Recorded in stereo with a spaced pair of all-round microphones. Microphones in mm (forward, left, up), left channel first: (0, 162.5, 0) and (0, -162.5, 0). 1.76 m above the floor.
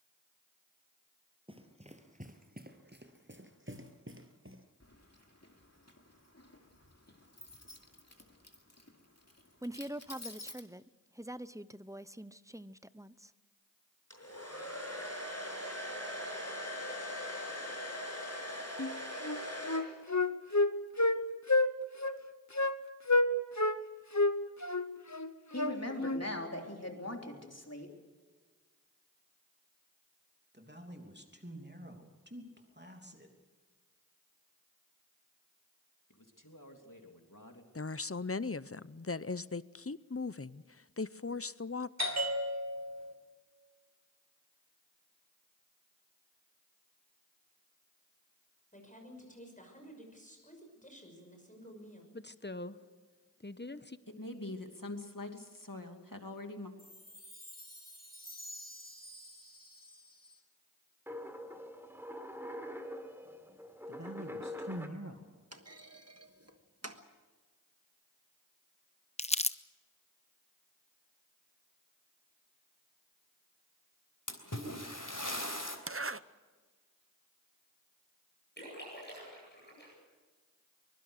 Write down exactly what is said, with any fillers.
When Fyodor Pavlovich heard of it, his attitude to the boy seemed changed at once. He remembered now that he had wanted to sleep. The valley was too narrow, too placid. It was two hours later when Rod and... There are so many of them that as they keep moving, they force the water... Like having to taste a hundred exquisite dishes in a single meal. But still, they didn't see... It may be that some slightest soil had already marked... The valley was too narrow.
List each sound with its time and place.
1.5 s running footsteps: 15° right (ahead or behind), 2.5 m; by 4.7 s 40° right (ahead or behind), 2.5 m
4.8 s keys jangling: 50° left (ahead or behind), 2.5 m
9.6 s a woman speaking: 10° right (ahead or behind), 0.6 m
14.1 s a hair dryer: 50° left (ahead or behind), 5.5 m
18.8 s a flute: 55° left (ahead or behind), 0.9 m
25.5 s a woman speaking: 50° left (ahead or behind), 3.5 m
30.5 s a man speaking: 35° right (ahead or behind), 3 m
36.1 s a man speaking: 75° left (ahead or behind), 3 m
37.8 s a woman speaking: 45° left (ahead or behind), 0.6 m
42.0 s a bell: 55° right (ahead or behind), 2.5 m
48.7 s a woman speaking: 25° left (ahead or behind), 6 m
52.1 s a woman speaking: 35° left (ahead or behind), 0.8 m
54.1 s a woman speaking: 80° left, 2.5 m
56.8 s a chime: 25° left (ahead or behind), 3 m
61.1 s a dropped coin: 5° right (ahead or behind), 1.7 m
63.9 s a man speaking: 55° right (ahead or behind), 1.7 m
65.5 s a clunk: 50° right (ahead or behind), 1.5 m
69.2 s crumpling: 20° left (ahead or behind), 0.7 m
74.3 s a splash: 65° left (ahead or behind), 3 m
75.9 s a zipper: 40° right (ahead or behind), 0.6 m
78.6 s a splash: 30° left (ahead or behind), 9.5 m